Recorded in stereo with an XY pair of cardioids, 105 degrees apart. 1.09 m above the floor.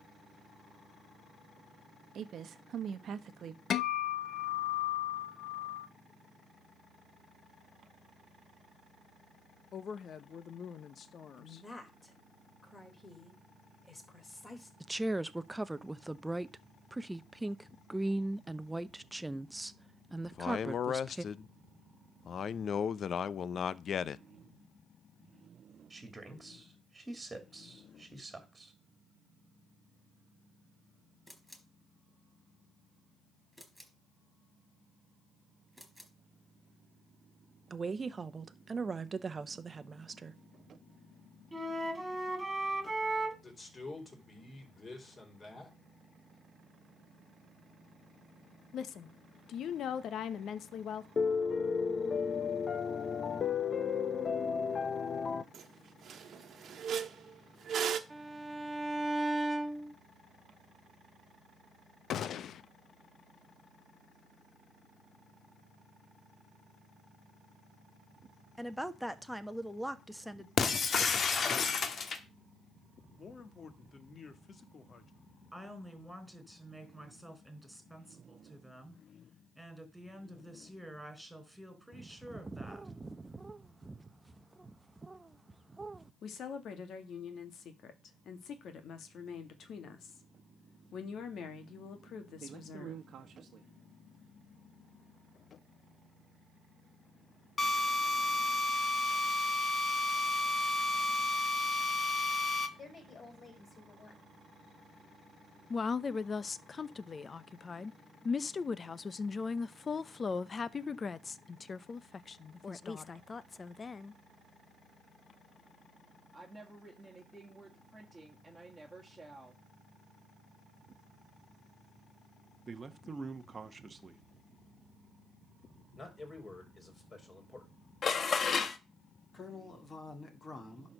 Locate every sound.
2.1 s a woman speaking: 55° right, 1.1 m
3.7 s a guitar: 55° left, 0.7 m
9.7 s a woman speaking: 50° left, 0.8 m
11.4 s a woman speaking: 15° left, 3.5 m
14.8 s a woman speaking: 10° right, 0.7 m
20.2 s a man speaking: 50° left, 0.7 m
25.9 s a man speaking: 15° right, 2.5 m
31.3 s a camera shutter: straight ahead, 4.5 m
37.7 s a woman speaking: 30° right, 1.0 m
41.5 s a flute: 15° right, 2.5 m
43.4 s a man speaking: 25° left, 4.5 m
48.7 s a woman speaking: 65° left, 1.1 m
51.2 s a piano: 40° left, 0.8 m
55.5 s a squeak: 60° right, 1.3 m
58.1 s a violin: 10° right, 1.9 m
62.1 s a gunshot: 60° left, 0.7 m
68.6 s a woman speaking: straight ahead, 1.2 m
70.6 s breaking glass: 45° left, 1.5 m
73.2 s a man speaking: 35° left, 1.7 m
75.5 s a woman speaking: 5° right, 4 m
81.9 s a bird: 20° right, 0.7 m
86.2 s a woman speaking: 60° left, 1.8 m
92.4 s a man speaking: 60° right, 1.1 m
97.6 s a drill: 30° left, 1.4 m
102.8 s a woman speaking: 40° left, 5 m
105.7 s a woman speaking: 30° left, 0.7 m
112.6 s a woman speaking: 30° left, 0.7 m
116.3 s a woman speaking: 10° right, 1.9 m
122.7 s a man speaking: 30° right, 1.0 m
126.0 s a man speaking: 25° left, 4.5 m
128.0 s dishes clattering: 40° left, 1.1 m
129.3 s a man speaking: 35° left, 3 m